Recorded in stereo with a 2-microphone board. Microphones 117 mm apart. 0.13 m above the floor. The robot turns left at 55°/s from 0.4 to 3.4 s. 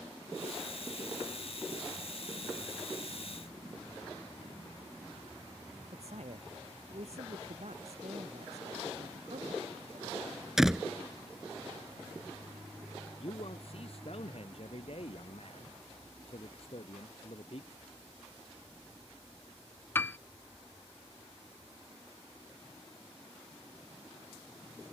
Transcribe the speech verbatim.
But sire, we said we could not stand Stonehenge. You won't see Stonehenge every day, young man, said the custodian, a little piqued.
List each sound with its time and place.
5.9 s a man speaking: 65° right (ahead or behind)
10.6 s a door slam: 5° right (ahead or behind)
13.2 s a man speaking: 55° left (ahead or behind)
19.9 s a piano: 20° left (ahead or behind)